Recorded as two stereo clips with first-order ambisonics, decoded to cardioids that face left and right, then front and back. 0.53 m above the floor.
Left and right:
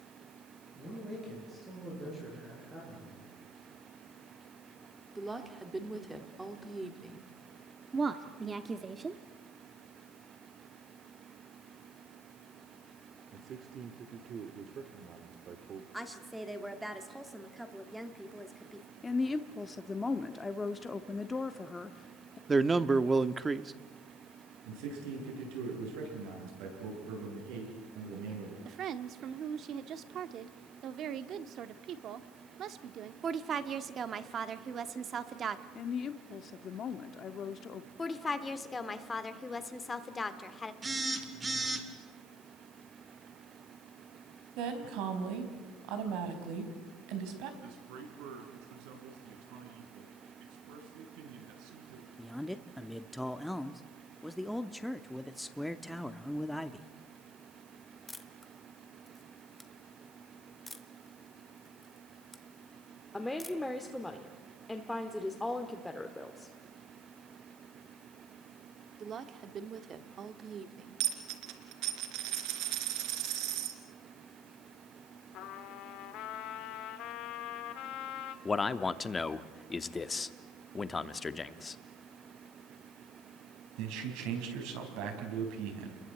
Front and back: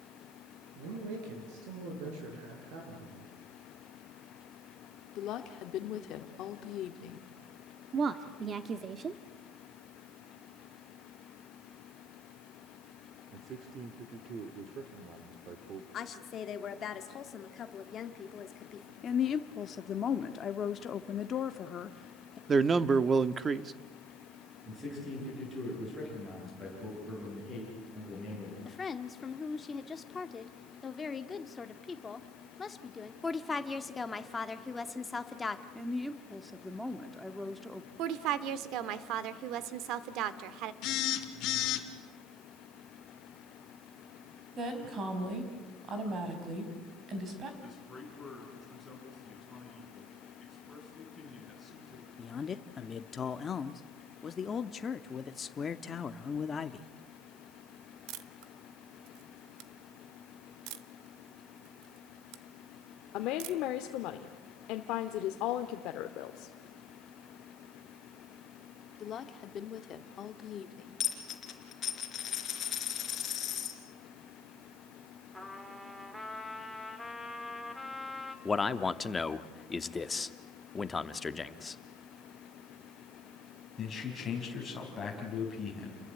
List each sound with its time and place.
0.8 s a man speaking: 170° right, 8.5 m; by 3.3 s 165° right, 9 m
5.2 s a woman speaking: 10° right, 1.2 m
7.9 s a woman speaking: 145° right, 0.8 m
13.3 s a man speaking: 140° right, 1.5 m
15.9 s a woman speaking: 5° right, 1.3 m
19.0 s a woman speaking: 25° left, 0.8 m
22.5 s a man speaking: 145° right, 0.6 m
24.6 s a man speaking: 95° right, 10 m
28.6 s a woman speaking: 60° right, 1.1 m
33.2 s a woman speaking: 60° right, 1.0 m
35.8 s a woman speaking: 90° left, 0.9 m
38.0 s a woman speaking: 160° left, 1.3 m
40.8 s a phone buzzing: 15° right, 1.9 m
44.6 s a woman speaking: 115° right, 4 m
47.6 s a man speaking: 80° right, 5.5 m
52.2 s a man speaking: 5° left, 0.6 m
58.1 s a camera shutter: 175° left, 1.1 m
63.1 s a woman speaking: 10° left, 1.1 m
69.0 s a woman speaking: 40° right, 1.2 m
71.0 s a dropped coin: 60° right, 3 m
75.3 s a trumpet: 90° left, 1.6 m
78.5 s a man speaking: 45° left, 0.7 m
83.8 s a man speaking: 70° right, 5 m